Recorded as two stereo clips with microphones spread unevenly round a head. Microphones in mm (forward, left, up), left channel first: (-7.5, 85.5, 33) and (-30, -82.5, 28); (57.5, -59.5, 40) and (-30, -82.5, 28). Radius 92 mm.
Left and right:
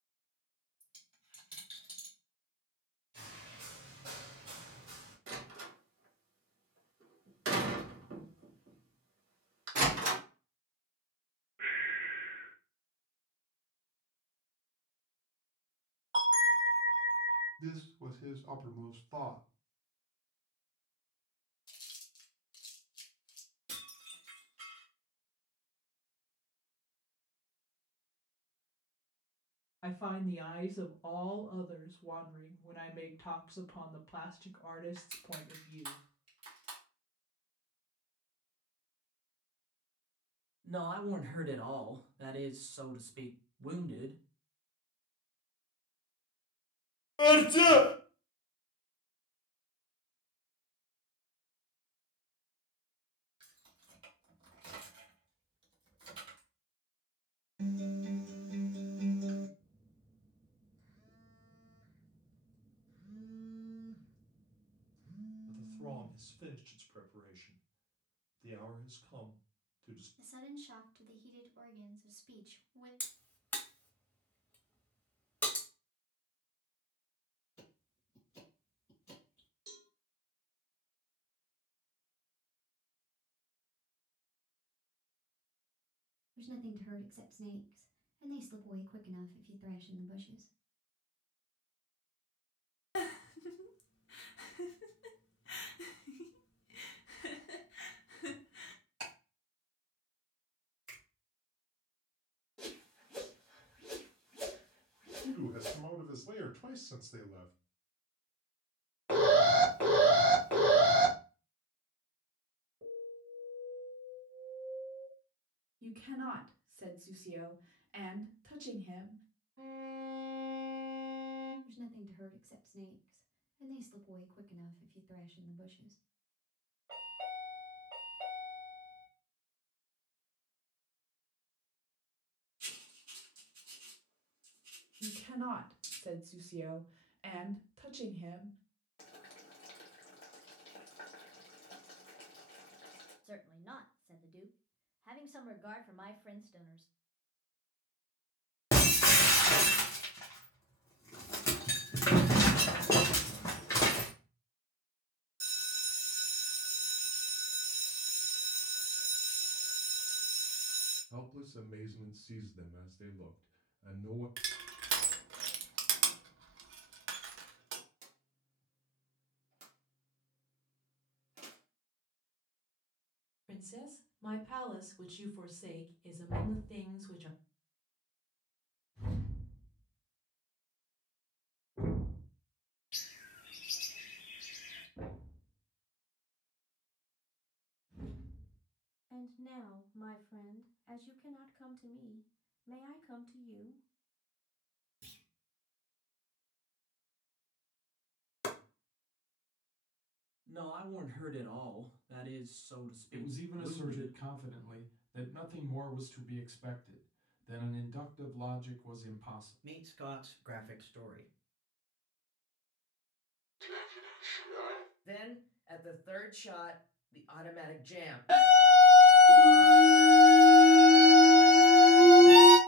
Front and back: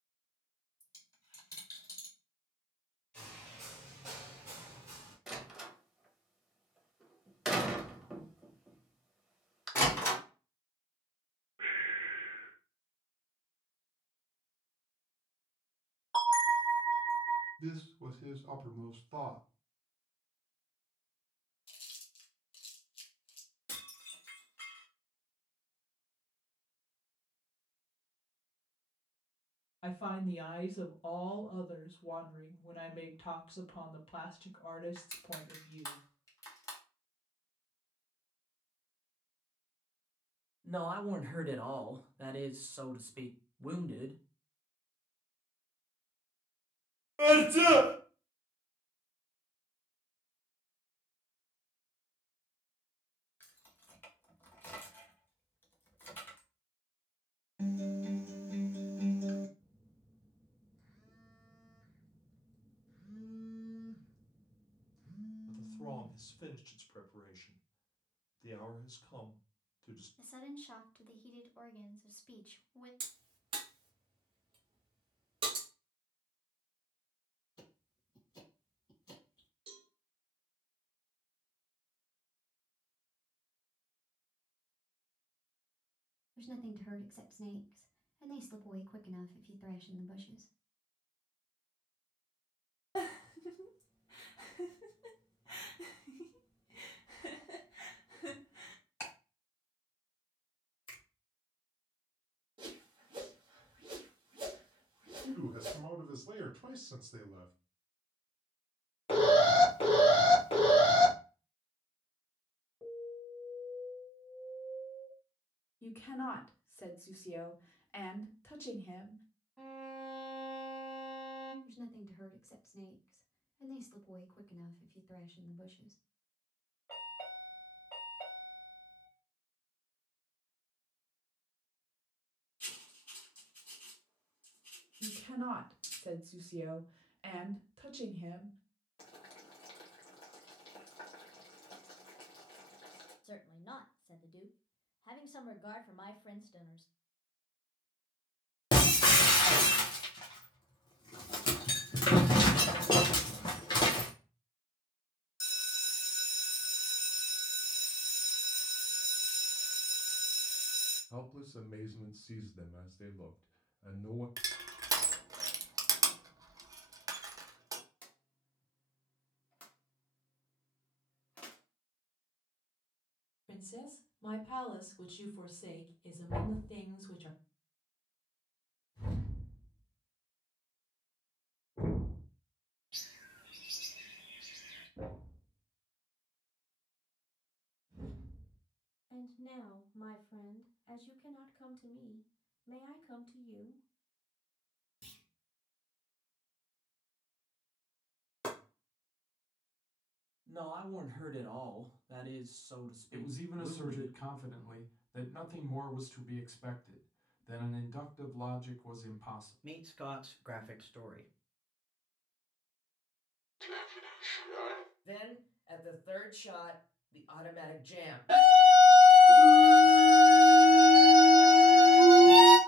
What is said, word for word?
This was his uppermost thought. I find the eyes of all others wandering when I make talks upon the plastic artist's point of view. No, I weren't hurt at all. That is, so to speak, wounded. Has finished its preparation. The hour has come to dis- A sudden shock to the heated organs of speech with There's nothing to hurt except snakes, and they slip away quick enough if you thrash in the bushes. Kudu has come out of his lair twice since they left. You cannot, said Susio, and, touching him, There's nothing to hurt except snakes, and they slip away quick enough if you thrash in the bushes. You cannot, said Susio, and, touching him, Certainly not, said the Duke, having some regard for my friend's donors. Helpless amazement seized them as they looked, and no one... Princess, my palace, which you forsake, is among the things which are... And now, my friend, as you cannot come to me, may I come to you? No, I weren't hurt at all. That is, so to speak. It was even asserted confidently that nothing more was to be expected, that an inductive logic was impossible. Meet Scott's graphic story. Then, at the third shot, the automatic jam.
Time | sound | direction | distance
0.8 | a dropped coin | 15° right | 1.8 m
3.1 | footsteps | 45° right | 1.6 m
5.3 | a door slam | 75° right | 1.1 m
9.8 | a door slam | 50° right | 1.6 m
11.6 | breathing | 130° right | 0.8 m
16.1 | a bell | 30° right | 1.5 m
17.6 | a man speaking | 165° right | 1.0 m
21.7 | chewing | 20° left | 0.8 m
23.7 | dishes clattering | 45° right | 1.2 m
29.8 | a woman speaking | 10° left | 1.1 m
35.0 | crushing | 40° right | 1.3 m
40.6 | a man speaking | 95° right | 0.9 m
47.2 | a scream | 140° left | 0.7 m
53.4 | keys jangling | 40° right | 0.8 m
57.6 | a guitar | 95° right | 1.0 m
59.6 | a phone buzzing | 65° right | 0.7 m
65.5 | a man speaking | 30° right | 1.0 m
70.2 | a woman speaking | 60° right | 0.9 m
73.0 | a crack | 165° left | 0.7 m
77.6 | ticking | 15° left | 1.4 m
79.7 | a cowbell | 165° right | 1.0 m
86.4 | a woman speaking | 55° right | 1.7 m
93.0 | a giggle | 75° left | 0.5 m
99.0 | ticking | 40° right | 1.7 m
100.9 | a finger snap | 10° right | 1.4 m
102.6 | a whoosh | 170° left | 0.9 m
105.2 | a man speaking | 170° right | 0.9 m
109.1 | an alarm | straight ahead | 1.3 m
112.8 | an alarm | 60° right | 1.6 m
115.8 | a woman speaking | 50° right | 1.3 m
119.6 | a violin | 70° right | 1.3 m
121.7 | a woman speaking | 45° right | 1.5 m
126.9 | a chime | 30° right | 1.4 m
132.6 | writing | 55° right | 1.3 m
135.0 | a woman speaking | 155° right | 1.0 m
139.0 | boiling | 25° left | 0.8 m
143.2 | a woman speaking | 15° right | 0.7 m
148.7 | breaking glass | 10° left | 0.6 m
155.4 | a bell | 45° right | 1.4 m
161.1 | a man speaking | 60° right | 0.7 m
164.4 | crushing | 110° right | 0.6 m
168.0 | a drawer | 50° right | 1.2 m
173.5 | a woman speaking | 10° right | 1.3 m
176.3 | a thud | 5° right | 1.5 m
182.9 | a bird | 130° left | 0.5 m
185.0 | a thud | 170° left | 0.7 m
189.1 | a woman speaking | 10° right | 1.6 m
195.0 | a clunk | 65° right | 1.8 m
198.4 | chopping | 100° left | 0.7 m
200.5 | a man speaking | 120° right | 0.9 m
203.1 | a man speaking | 45° right | 1.5 m
209.6 | a man speaking | 90° right | 1.0 m
213.6 | laughter | 65° right | 1.0 m
215.1 | a woman speaking | straight ahead | 1.2 m
218.3 | a scream | 170° left | 0.5 m